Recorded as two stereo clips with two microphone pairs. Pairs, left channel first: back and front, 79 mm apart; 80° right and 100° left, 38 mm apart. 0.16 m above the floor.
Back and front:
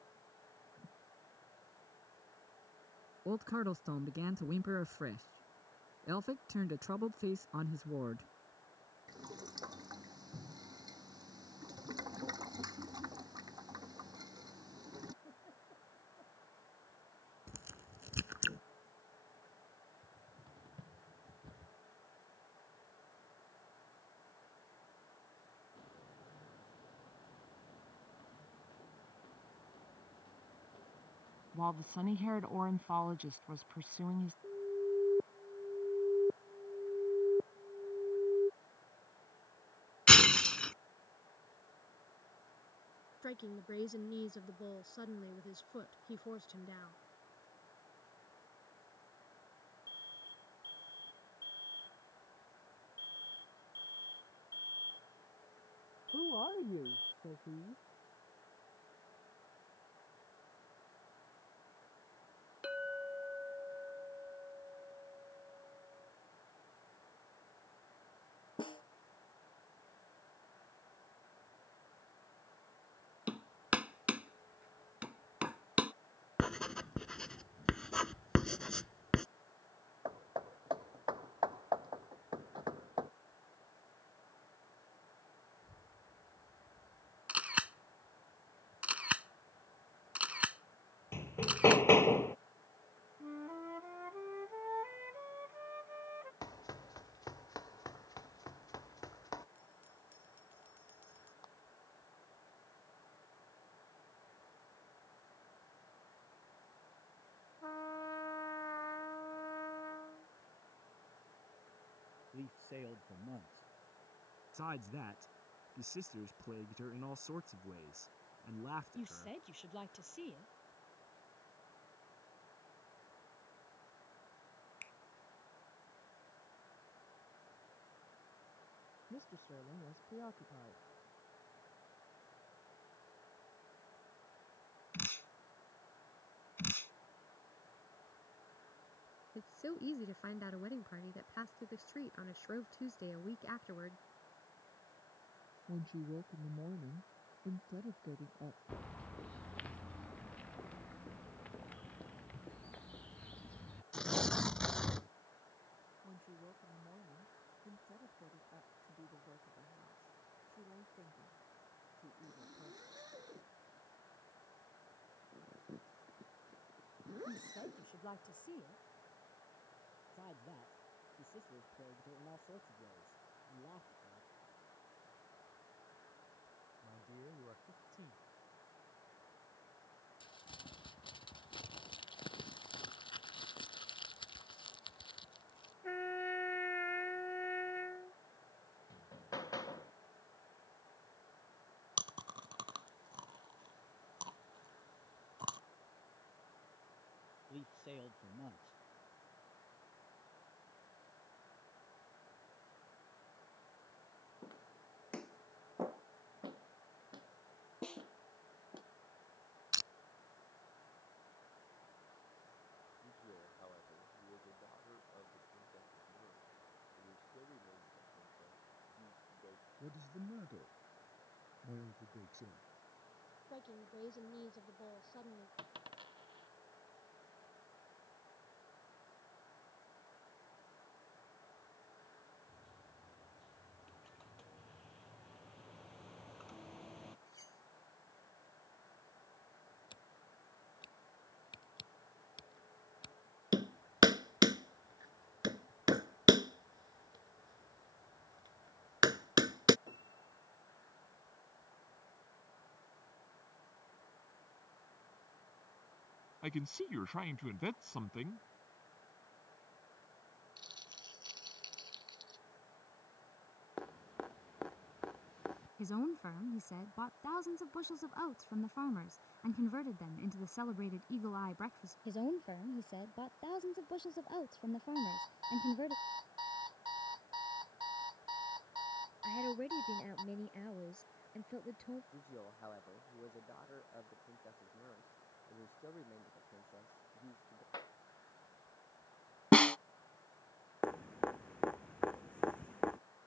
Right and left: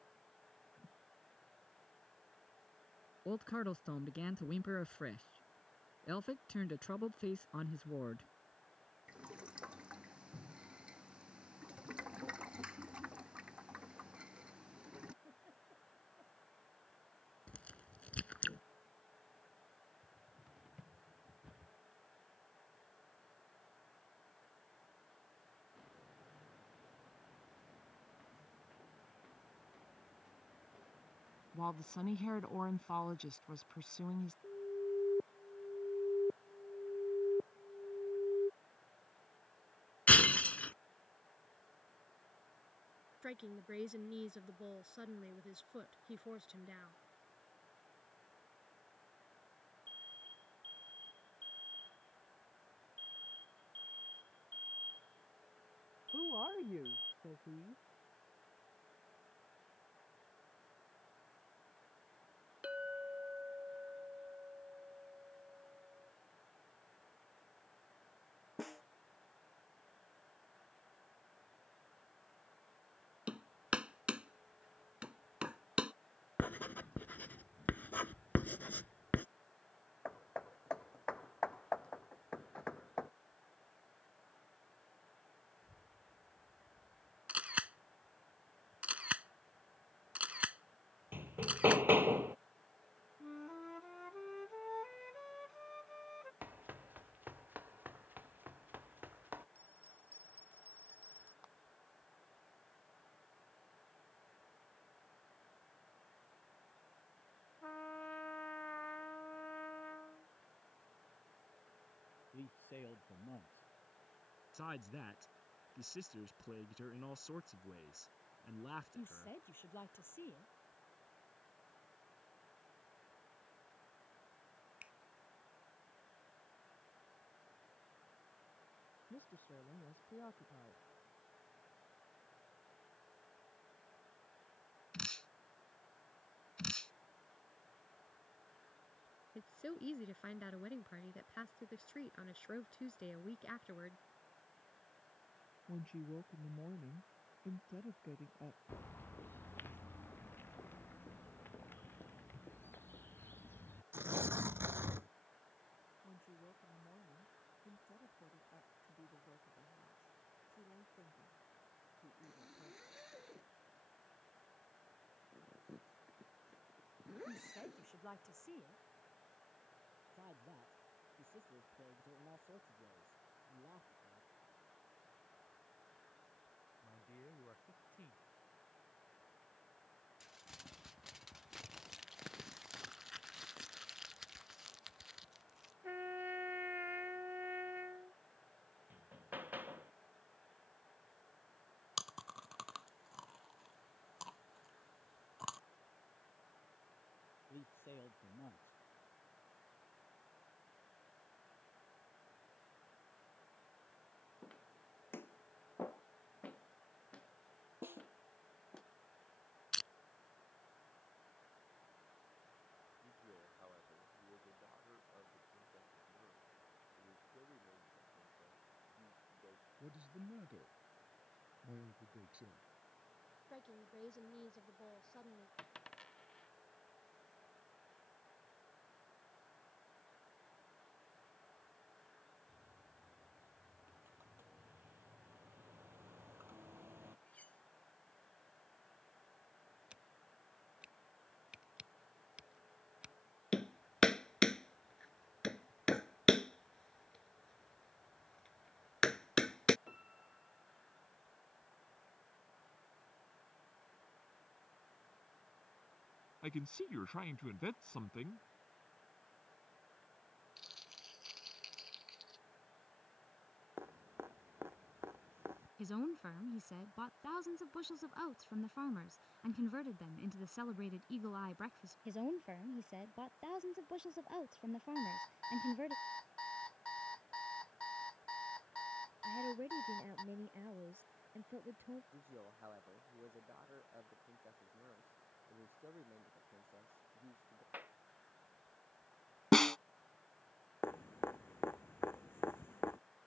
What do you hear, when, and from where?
0.8 s a thud: 35° left
3.2 s a man speaking: 25° right
9.1 s boiling: 35° left
15.2 s a giggle: 135° left
17.5 s a crack: 45° right
20.0 s a cupboard door: 25° left
25.8 s footsteps: 175° right; by 32.5 s 170° left
31.5 s a woman speaking: 40° right
34.4 s an alarm: 70° right
40.1 s breaking glass: 105° right
43.2 s a woman speaking: 170° left
49.9 s an alarm: 130° right
56.1 s a woman speaking: 175° right
62.6 s a clink: 65° left
68.6 s a snare drum: 170° right
73.3 s hammering: 60° left
76.4 s writing: 100° right
80.0 s hammering: 15° right
85.6 s a child speaking: 55° left
87.3 s a camera shutter: 65° left
91.1 s hammering: 120° left
93.2 s a flute: 5° left
96.4 s running footsteps: 140° left; by 99.4 s 135° left
99.5 s a bell: 65° left
101.4 s a clap: 155° left
107.6 s a trumpet: 135° right
112.3 s a man speaking: 55° right
114.5 s a man speaking: 20° left
119.0 s a woman speaking: 85° right
124.8 s a finger snap: 125° left
129.1 s a woman speaking: 120° right
134.9 s dripping: 135° right
139.3 s a woman speaking: 145° right
145.7 s a woman speaking: 15° right
148.7 s a bird: 105° right
153.9 s tearing paper: 95° left
156.0 s a woman speaking: 65° right
162.2 s a zipper: 20° left
167.2 s a woman speaking: 160° right
170.1 s a man speaking: 115° left
176.8 s a man speaking: 35° right
180.2 s crumpling: straight behind
185.8 s a trumpet: 115° left
188.9 s hammering: 135° left
192.0 s chewing: 15° left
197.5 s a man speaking: 80° right
204.4 s footsteps: 145° right; by 208.8 s 10° right
207.8 s a snare drum: 100° left
209.7 s crushing: 10° right
213.0 s a man speaking: 155° left
219.8 s a man speaking: 45° left
223.5 s a woman speaking: 155° right
225.6 s a dropped coin: 10° right
232.5 s a microwave: 95° left
237.3 s cutlery clinking: 135° right
239.9 s scissors: 160° left
243.5 s hammering: 10° right
249.9 s a piano: 30° left
256.4 s a man speaking: 70° right
260.6 s crumpling: 15° left
263.8 s dripping: 100° left
265.8 s a woman speaking: 170° right
272.1 s a woman speaking: 165° left
274.9 s an alarm clock: 20° right
279.2 s a woman speaking: 100° left
282.1 s a man speaking: 115° left
287.7 s a clap: 140° left
289.5 s a snare drum: 125° right
290.8 s dripping: 105° right